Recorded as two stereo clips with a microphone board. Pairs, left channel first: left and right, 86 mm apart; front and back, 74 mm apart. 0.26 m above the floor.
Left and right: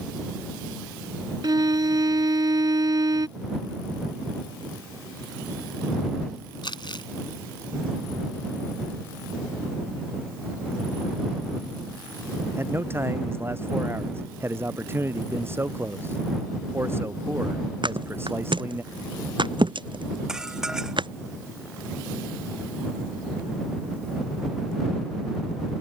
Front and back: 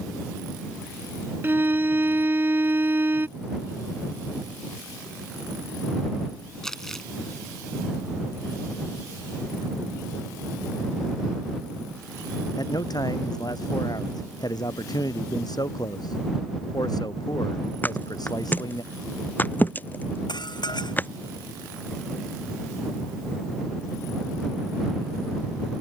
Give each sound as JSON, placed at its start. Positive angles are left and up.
{"t": 1.4, "sound": "a violin", "azimuth_deg": -125}
{"t": 6.6, "sound": "crumpling", "azimuth_deg": 80}
{"t": 12.6, "sound": "a man speaking", "azimuth_deg": -30}
{"t": 17.8, "sound": "a thud", "azimuth_deg": -65}
{"t": 20.3, "sound": "dishes clattering", "azimuth_deg": -5}